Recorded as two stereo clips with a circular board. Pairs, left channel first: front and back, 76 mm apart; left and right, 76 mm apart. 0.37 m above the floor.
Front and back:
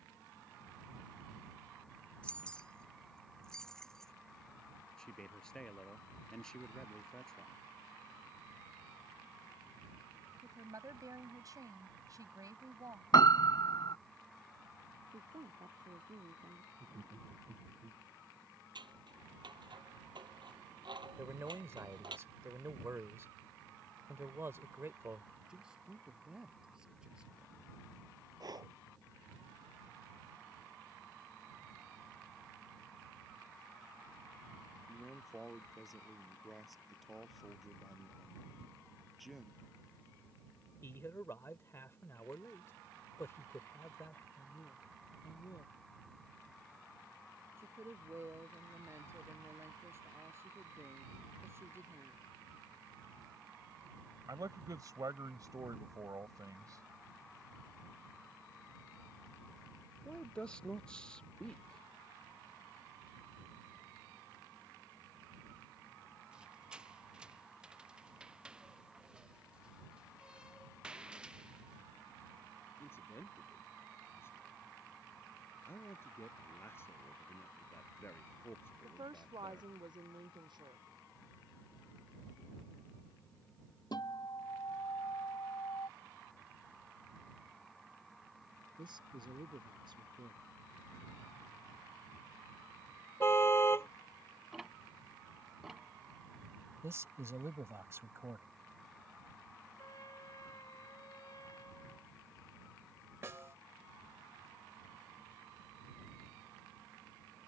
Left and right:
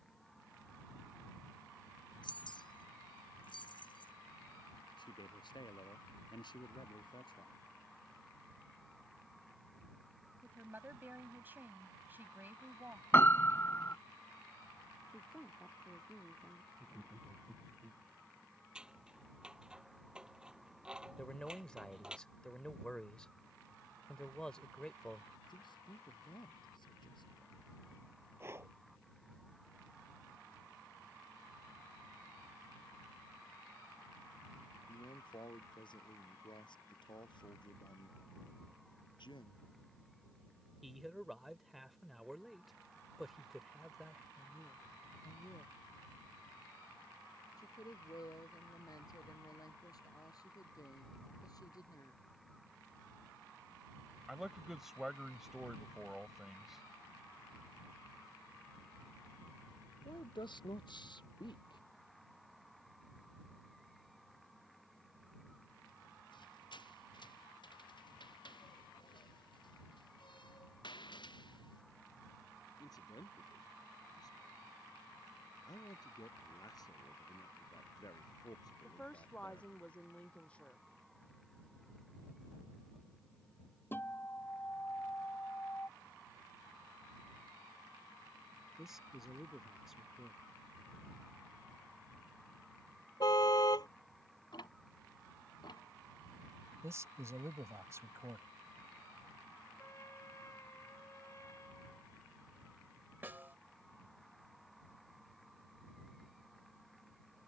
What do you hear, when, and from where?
2.2 s keys jangling: 75° left; by 4.1 s 85° left
5.0 s a man speaking: 80° left
10.4 s a woman speaking: 150° right
13.1 s a piano: 30° left
15.1 s a woman speaking: 170° left
16.8 s laughter: straight behind
18.8 s scissors: 170° right
21.2 s a man speaking: 160° left
25.5 s a man speaking: 100° left
28.4 s breathing: 145° right
34.9 s a man speaking: 90° left
40.8 s a man speaking: 5° right
44.4 s a man speaking: 35° left
47.6 s a woman speaking: 125° left
54.3 s a man speaking: 175° right
60.0 s a woman speaking: 80° left
66.3 s a squeak: 100° left
72.8 s a man speaking: 60° left
78.8 s a woman speaking: 165° left
83.9 s a guitar: 25° left
88.8 s a man speaking: 175° right
93.2 s a car horn: 60° left
94.5 s ticking: 95° left
96.8 s a man speaking: 135° right
99.8 s a trumpet: 40° left
103.2 s a snare drum: 145° right